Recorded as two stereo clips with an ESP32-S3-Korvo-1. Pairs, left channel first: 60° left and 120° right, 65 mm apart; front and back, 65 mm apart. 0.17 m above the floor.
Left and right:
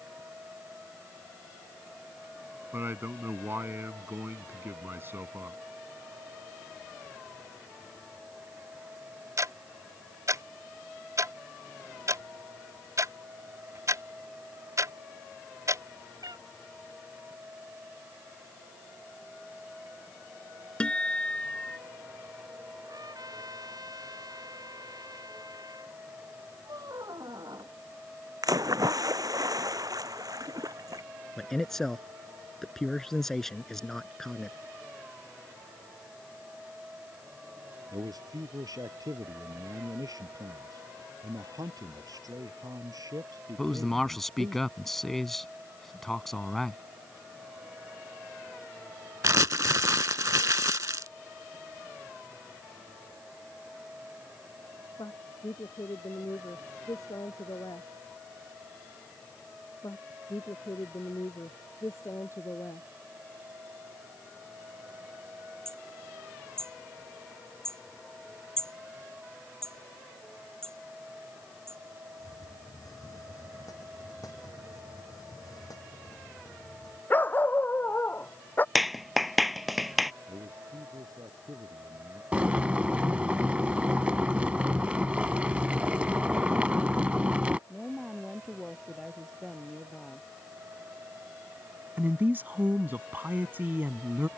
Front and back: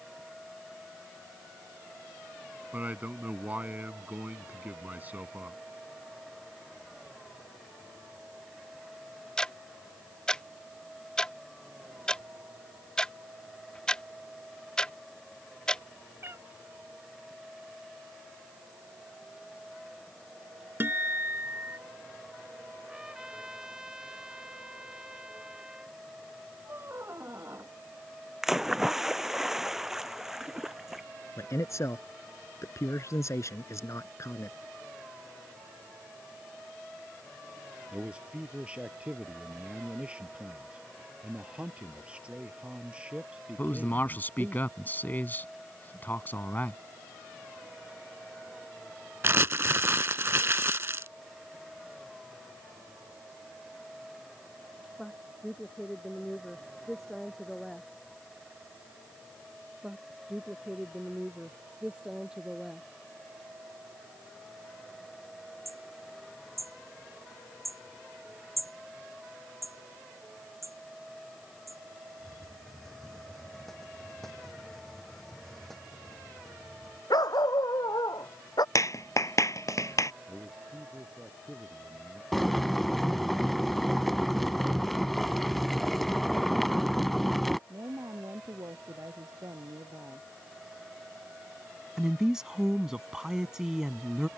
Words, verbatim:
But I don't know why I am going to give myself up. But in itself, the pure sensation is not cognitive. There was feverish activity in the ammunition plants, and the hunting of stray Han ships. Suppose the marshal speak up and says the talk's all right. Buck duplicated the maneuver, this time to the left. Buck duplicated the maneuver, this time to the left. There was feverish activity in No man went to work without his gun nearby. And in these homes of piety and learning,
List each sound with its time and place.
2.7 s a man speaking: 135° right
9.4 s ticking: 80° right
16.2 s a cat meowing: 130° right
20.8 s a guitar: 135° left
22.8 s a trumpet: 100° right
26.6 s a squeak: 130° right
28.4 s a splash: 95° right
31.4 s a man speaking: 20° right
37.9 s a man speaking: 110° right
43.6 s a man speaking: 20° right
49.2 s crumpling: 140° right
55.0 s a woman speaking: 85° left
59.8 s a woman speaking: 105° left
65.7 s hammering: 140° left
72.2 s a hiss: 85° left
77.1 s a dog barking: straight ahead
78.8 s a clap: 30° right
80.3 s a man speaking: 95° right
82.3 s boiling: 85° right
87.7 s a woman speaking: 150° left
92.0 s a woman speaking: 110° right